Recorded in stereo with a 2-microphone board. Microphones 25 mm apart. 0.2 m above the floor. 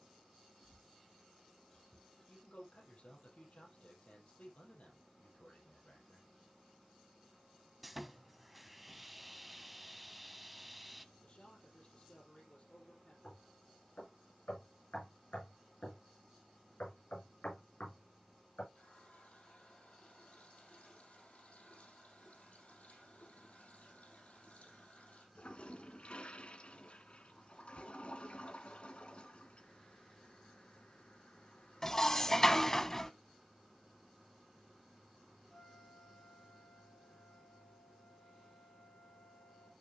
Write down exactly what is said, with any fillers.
You can go cut yourself a few chopsticks and sleep under them, retorted Ned Ragnar. The shock of this discovery was over Pepper.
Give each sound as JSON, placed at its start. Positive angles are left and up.
{"t": 0.6, "sound": "a cough", "side_deg": 45, "distance_m": 4.5}
{"t": 2.3, "sound": "a man speaking", "side_deg": 65, "distance_m": 6.0}
{"t": 7.8, "sound": "sawing", "side_deg": -5, "distance_m": 0.7}
{"t": 11.2, "sound": "a man speaking", "side_deg": 50, "distance_m": 5.5}
{"t": 13.2, "sound": "knocking", "side_deg": 80, "distance_m": 9.0}
{"t": 18.8, "sound": "a running tap", "side_deg": 80, "distance_m": 5.0}
{"t": 25.4, "sound": "a toilet flushing", "side_deg": 55, "distance_m": 1.2}
{"t": 31.8, "sound": "dishes clattering", "side_deg": 20, "distance_m": 0.8}
{"t": 35.5, "sound": "a flute", "side_deg": 50, "distance_m": 2.0}